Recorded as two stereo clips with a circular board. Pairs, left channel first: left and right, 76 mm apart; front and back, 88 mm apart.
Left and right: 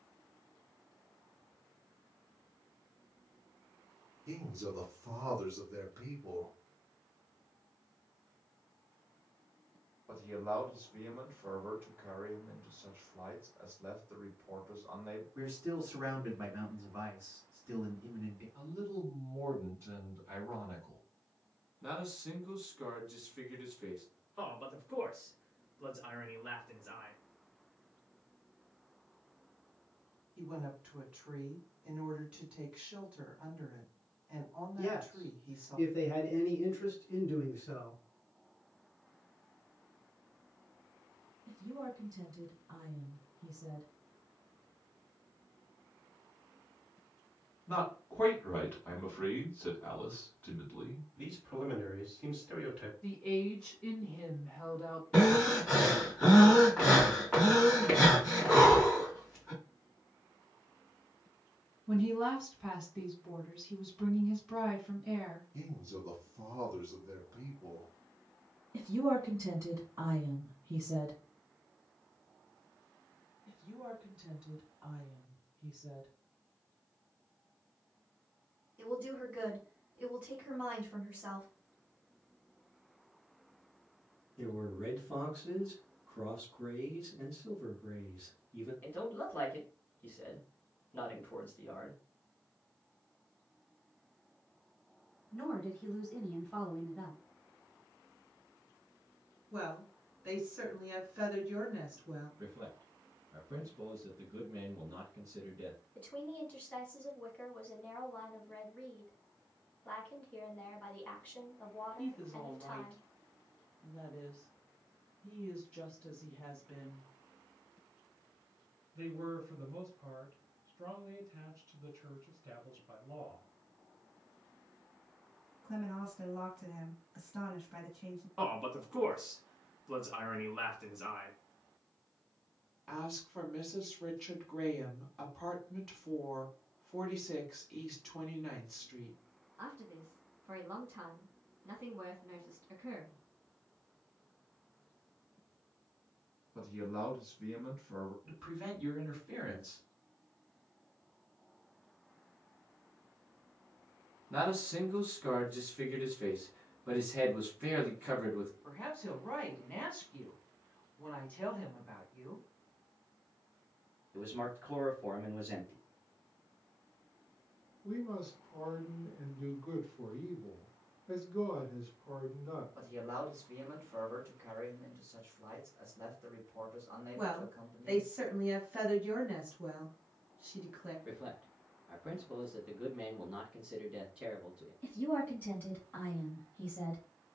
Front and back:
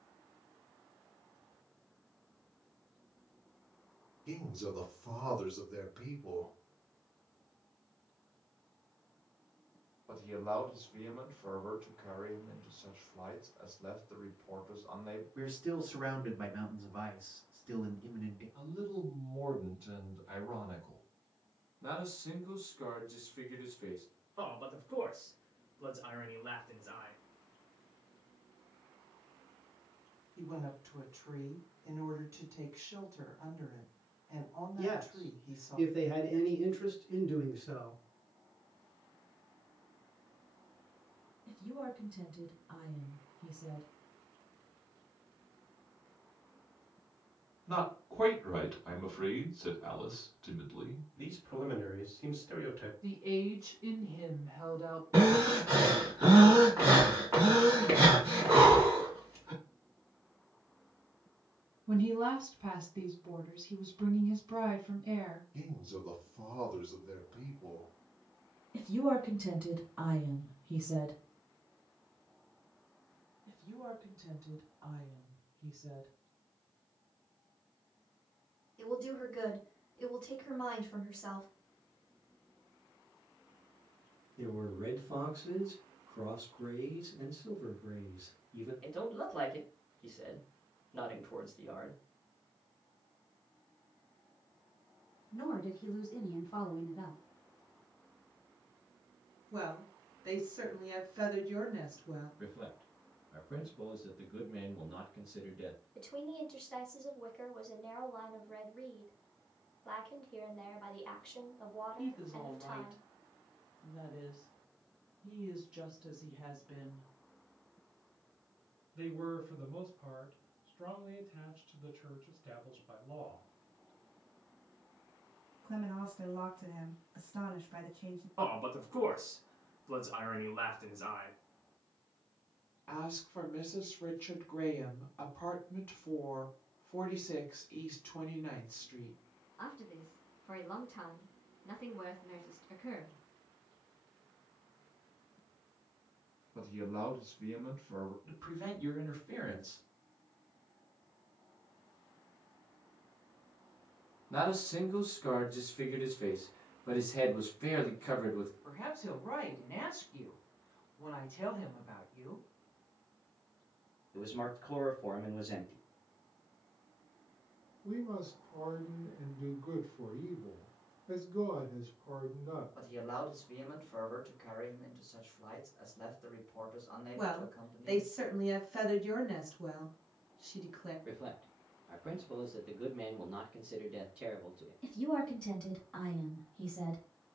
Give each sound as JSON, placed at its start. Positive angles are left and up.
{"t": 4.3, "sound": "a man speaking", "azimuth_deg": -100, "distance_m": 1.3}
{"t": 10.1, "sound": "a man speaking", "azimuth_deg": -120, "distance_m": 1.5}
{"t": 15.3, "sound": "a man speaking", "azimuth_deg": -130, "distance_m": 1.9}
{"t": 18.6, "sound": "a man speaking", "azimuth_deg": -115, "distance_m": 1.7}
{"t": 21.8, "sound": "a man speaking", "azimuth_deg": -170, "distance_m": 1.2}
{"t": 24.4, "sound": "a man speaking", "azimuth_deg": 170, "distance_m": 1.6}
{"t": 30.4, "sound": "a woman speaking", "azimuth_deg": -155, "distance_m": 1.6}
{"t": 34.8, "sound": "a man speaking", "azimuth_deg": 95, "distance_m": 1.5}
{"t": 41.5, "sound": "a woman speaking", "azimuth_deg": -105, "distance_m": 1.5}
{"t": 47.7, "sound": "a man speaking", "azimuth_deg": 85, "distance_m": 1.5}
{"t": 51.2, "sound": "a man speaking", "azimuth_deg": -155, "distance_m": 2.0}
{"t": 53.0, "sound": "a woman speaking", "azimuth_deg": 160, "distance_m": 1.4}
{"t": 55.1, "sound": "breathing", "azimuth_deg": 160, "distance_m": 1.9}
{"t": 61.9, "sound": "a woman speaking", "azimuth_deg": 180, "distance_m": 1.9}
{"t": 65.5, "sound": "a man speaking", "azimuth_deg": -110, "distance_m": 1.7}
{"t": 68.7, "sound": "a woman speaking", "azimuth_deg": -105, "distance_m": 1.6}
{"t": 73.5, "sound": "a woman speaking", "azimuth_deg": -160, "distance_m": 1.9}
{"t": 78.8, "sound": "a woman speaking", "azimuth_deg": -55, "distance_m": 1.1}
{"t": 84.4, "sound": "a man speaking", "azimuth_deg": 180, "distance_m": 1.4}
{"t": 88.8, "sound": "a man speaking", "azimuth_deg": 70, "distance_m": 1.1}
{"t": 95.3, "sound": "a woman speaking", "azimuth_deg": 5, "distance_m": 1.4}
{"t": 99.5, "sound": "a woman speaking", "azimuth_deg": -160, "distance_m": 2.0}
{"t": 102.4, "sound": "a man speaking", "azimuth_deg": -90, "distance_m": 1.9}
{"t": 106.0, "sound": "a woman speaking", "azimuth_deg": 65, "distance_m": 1.1}
{"t": 112.0, "sound": "a woman speaking", "azimuth_deg": 120, "distance_m": 1.1}
{"t": 119.0, "sound": "a man speaking", "azimuth_deg": -110, "distance_m": 1.5}
{"t": 125.6, "sound": "a woman speaking", "azimuth_deg": -170, "distance_m": 1.8}
{"t": 128.4, "sound": "a man speaking", "azimuth_deg": -170, "distance_m": 1.1}
{"t": 132.9, "sound": "a woman speaking", "azimuth_deg": 10, "distance_m": 1.0}
{"t": 139.6, "sound": "a woman speaking", "azimuth_deg": -55, "distance_m": 1.4}
{"t": 146.6, "sound": "a man speaking", "azimuth_deg": -165, "distance_m": 2.0}
{"t": 148.2, "sound": "a man speaking", "azimuth_deg": -155, "distance_m": 2.0}
{"t": 154.3, "sound": "a man speaking", "azimuth_deg": -40, "distance_m": 1.6}
{"t": 158.6, "sound": "a woman speaking", "azimuth_deg": 40, "distance_m": 1.2}
{"t": 164.1, "sound": "a man speaking", "azimuth_deg": -35, "distance_m": 1.3}
{"t": 167.8, "sound": "a man speaking", "azimuth_deg": 170, "distance_m": 1.3}
{"t": 172.8, "sound": "a man speaking", "azimuth_deg": -85, "distance_m": 1.2}
{"t": 177.2, "sound": "a woman speaking", "azimuth_deg": -100, "distance_m": 1.0}
{"t": 181.1, "sound": "a man speaking", "azimuth_deg": -135, "distance_m": 1.1}
{"t": 184.8, "sound": "a woman speaking", "azimuth_deg": 70, "distance_m": 1.4}